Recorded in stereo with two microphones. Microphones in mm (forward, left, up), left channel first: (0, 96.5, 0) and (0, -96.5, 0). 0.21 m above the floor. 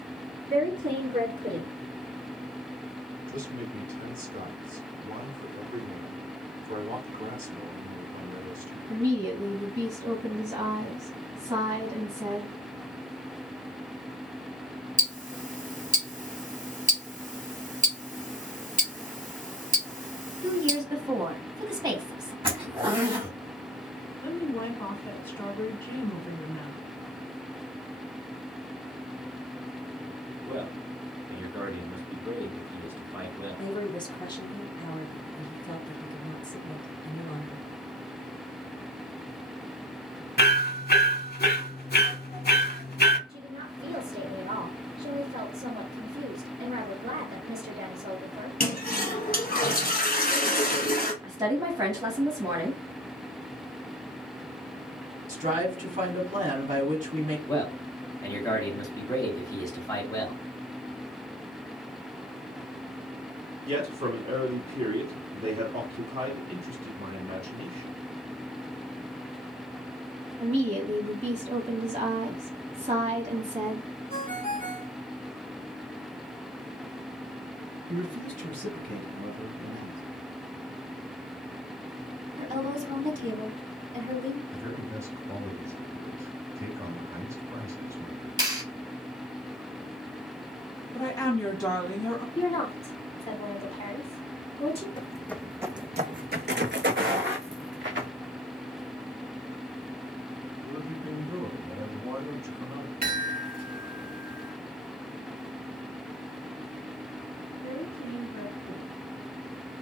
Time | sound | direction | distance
0.5 | a woman speaking | 45° right (ahead or behind) | 2.0 m
3.3 | a man speaking | 50° right (ahead or behind) | 1.7 m
8.9 | a woman speaking | 25° right (ahead or behind) | 1.6 m
15.0 | ticking | 45° right (ahead or behind) | 0.9 m
20.4 | a woman speaking | 20° right (ahead or behind) | 1.1 m
22.4 | a zipper | 25° right (ahead or behind) | 1.4 m
24.2 | a woman speaking | 20° left (ahead or behind) | 1.5 m
30.4 | a man speaking | 10° right (ahead or behind) | 1.0 m
33.6 | a woman speaking | 25° left (ahead or behind) | 1.4 m
40.4 | hammering | 55° left (ahead or behind) | 0.5 m
43.3 | a woman speaking | 60° right (ahead or behind) | 2.5 m
48.6 | a toilet flushing | 50° left (ahead or behind) | 1.0 m
51.2 | a woman speaking | 20° right (ahead or behind) | 1.1 m
55.3 | a man speaking | 40° right (ahead or behind) | 1.5 m
57.5 | a man speaking | 20° left (ahead or behind) | 1.3 m
63.7 | a man speaking | 35° right (ahead or behind) | 1.8 m
70.4 | a woman speaking | 35° right (ahead or behind) | 1.4 m
74.1 | a ringtone | 80° left | 1.7 m
77.9 | a man speaking | 60° right (ahead or behind) | 2.5 m
82.4 | a woman speaking | 45° right (ahead or behind) | 1.9 m
84.5 | a man speaking | 15° right (ahead or behind) | 1.7 m
88.4 | a clap | 20° right (ahead or behind) | 1.6 m
90.9 | a woman speaking | 20° left (ahead or behind) | 1.4 m
92.3 | a woman speaking | 30° left (ahead or behind) | 1.6 m
95.0 | footsteps | 25° left (ahead or behind) | 0.6 m
100.6 | a man speaking | 15° right (ahead or behind) | 1.6 m
103.0 | a chime | 55° right (ahead or behind) | 2.5 m
107.6 | a woman speaking | 30° left (ahead or behind) | 2 m